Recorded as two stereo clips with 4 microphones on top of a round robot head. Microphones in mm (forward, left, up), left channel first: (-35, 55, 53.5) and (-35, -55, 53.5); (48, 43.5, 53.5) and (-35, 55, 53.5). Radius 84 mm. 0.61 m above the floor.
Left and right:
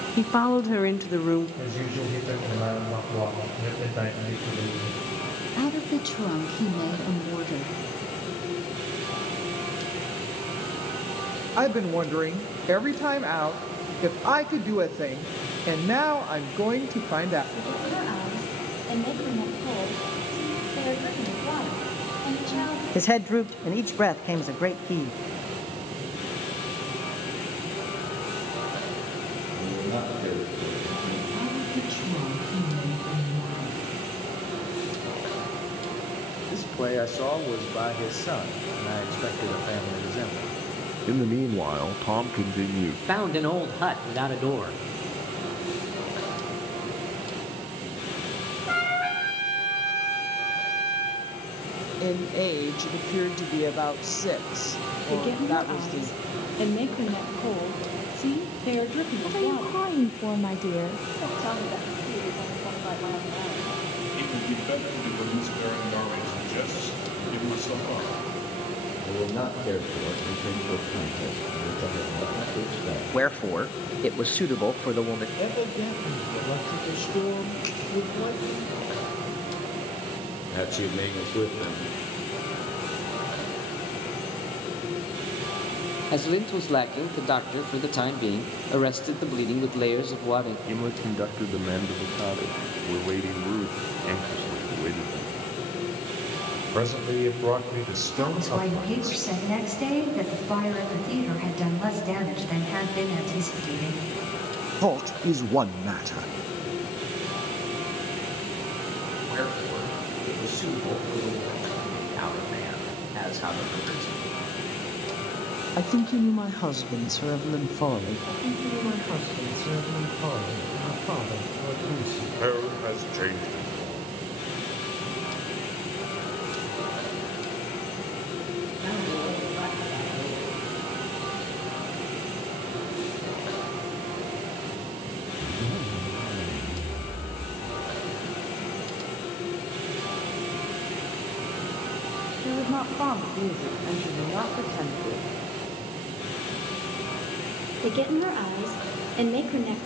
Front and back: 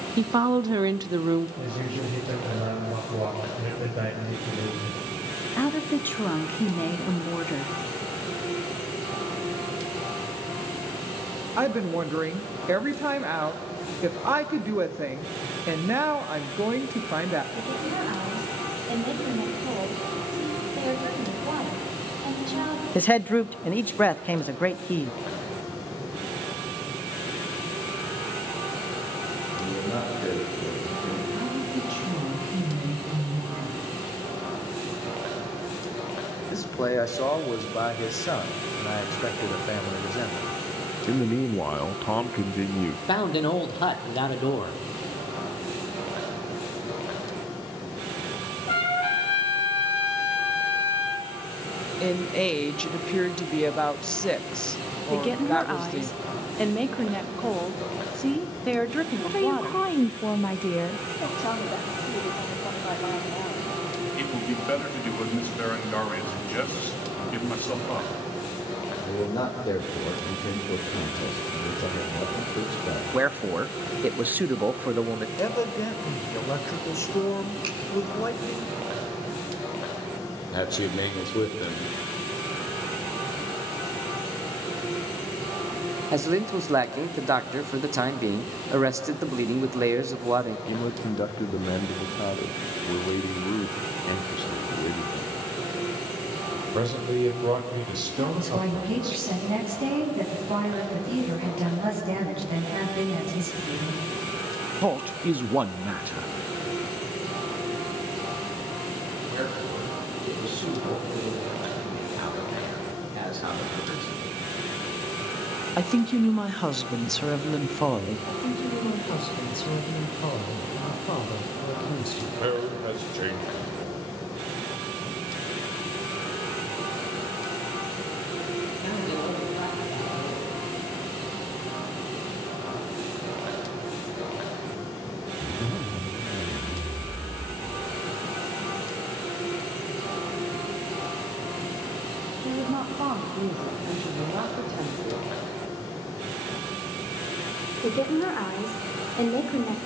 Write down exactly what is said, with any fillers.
He followed her into the room. Out of the trunk, he made a mortar. I've been wondering, every time out, if I could do a thing, and now I'm going to find out. With the clear eyes and making them cold, they are dripping with water, and the child... His head drooped, and each breath came as a great heave. This play I saw was by his son, and I expected a family resemblance. In the meanwhile, Tom continued. Found an old hut without a door. In age, it appeared to be about six. To get in her eyes the... and make her neck cold. See, they are dripping with water. What are you crying for, my dear? Don't tell me that the speed is only twenty-five miles an hour. It would be better to do what Miss Berengaria suggests. Give myself up. I will not therefore enter into a contest in which I have nothing to expect. Wherefore, it was suitable for the woman. Evidently, the electrical storm with lightning. Perhaps she had maintenance with them. As lint was lacking, the doctor, for the time being, arrested the bleeding with layers of wadding. Hamlet conducted the men to the cottage, where Lady Ruth anxiously awaited them. Presently it brought me to stone. That was why the paper said next day that the fire at the theater had done less damage than had been anticipated. Thought is one matter. Wherefore, it was suitable for the woman to be made out of man, as out of birds. I think you knew my husband, Sir Evelyn Farley. I think you knew my husband, Sir Evelyn Farley, our father, Lord Kinsey. Hell has changed him. She was not fond of music, and she did not pretend to be. To get in her eyes and make her neck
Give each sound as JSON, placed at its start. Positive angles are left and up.
{"t": 0.2, "sound": "a woman speaking", "azimuth_deg": 150, "distance_m": 0.9}
{"t": 1.6, "sound": "a man speaking", "azimuth_deg": -160, "distance_m": 4.5}
{"t": 5.6, "sound": "a woman speaking", "azimuth_deg": 50, "distance_m": 1.4}
{"t": 11.6, "sound": "a woman speaking", "azimuth_deg": -140, "distance_m": 1.1}
{"t": 17.5, "sound": "a woman speaking", "azimuth_deg": 145, "distance_m": 4.5}
{"t": 22.9, "sound": "a man speaking", "azimuth_deg": 45, "distance_m": 0.8}
{"t": 29.6, "sound": "a man speaking", "azimuth_deg": -85, "distance_m": 9.0}
{"t": 31.3, "sound": "a woman speaking", "azimuth_deg": -140, "distance_m": 6.5}
{"t": 36.5, "sound": "a man speaking", "azimuth_deg": 35, "distance_m": 1.9}
{"t": 41.1, "sound": "a man speaking", "azimuth_deg": -50, "distance_m": 0.6}
{"t": 43.1, "sound": "a man speaking", "azimuth_deg": -15, "distance_m": 1.5}
{"t": 48.7, "sound": "a trumpet", "azimuth_deg": 0, "distance_m": 4.5}
{"t": 52.0, "sound": "a woman speaking", "azimuth_deg": 65, "distance_m": 0.7}
{"t": 55.1, "sound": "a woman speaking", "azimuth_deg": 75, "distance_m": 1.7}
{"t": 59.2, "sound": "a woman speaking", "azimuth_deg": 45, "distance_m": 0.8}
{"t": 61.2, "sound": "a woman speaking", "azimuth_deg": 30, "distance_m": 2.0}
{"t": 64.2, "sound": "a man speaking", "azimuth_deg": 60, "distance_m": 4.5}
{"t": 69.0, "sound": "a man speaking", "azimuth_deg": 20, "distance_m": 3.0}
{"t": 73.1, "sound": "a man speaking", "azimuth_deg": 145, "distance_m": 0.9}
{"t": 75.4, "sound": "a man speaking", "azimuth_deg": 45, "distance_m": 2.5}
{"t": 77.6, "sound": "a finger snap", "azimuth_deg": 150, "distance_m": 6.0}
{"t": 80.5, "sound": "a man speaking", "azimuth_deg": 30, "distance_m": 1.9}
{"t": 86.1, "sound": "a man speaking", "azimuth_deg": 125, "distance_m": 1.3}
{"t": 90.7, "sound": "a man speaking", "azimuth_deg": -20, "distance_m": 1.2}
{"t": 96.7, "sound": "a man speaking", "azimuth_deg": -150, "distance_m": 3.0}
{"t": 98.2, "sound": "a woman speaking", "azimuth_deg": -175, "distance_m": 8.0}
{"t": 104.8, "sound": "a man speaking", "azimuth_deg": -130, "distance_m": 0.7}
{"t": 109.3, "sound": "a man speaking", "azimuth_deg": -150, "distance_m": 5.0}
{"t": 115.8, "sound": "a woman speaking", "azimuth_deg": 75, "distance_m": 1.3}
{"t": 118.3, "sound": "a woman speaking", "azimuth_deg": -15, "distance_m": 2.5}
{"t": 122.4, "sound": "a man speaking", "azimuth_deg": -150, "distance_m": 2.0}
{"t": 128.8, "sound": "a man speaking", "azimuth_deg": -30, "distance_m": 9.5}
{"t": 135.4, "sound": "a zipper", "azimuth_deg": -95, "distance_m": 1.3}
{"t": 142.4, "sound": "a woman speaking", "azimuth_deg": -160, "distance_m": 2.0}
{"t": 147.8, "sound": "a woman speaking", "azimuth_deg": -70, "distance_m": 2.0}